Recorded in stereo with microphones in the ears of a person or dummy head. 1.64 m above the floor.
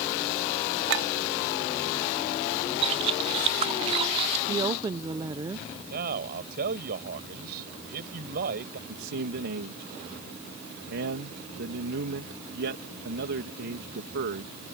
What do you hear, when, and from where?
0.9 s a clink: 65° right (ahead or behind)
2.8 s chewing: 35° right (ahead or behind)
4.5 s a woman speaking: 20° right (ahead or behind)
5.9 s a man speaking: 55° right (ahead or behind)
8.9 s a man speaking: 60° right (ahead or behind)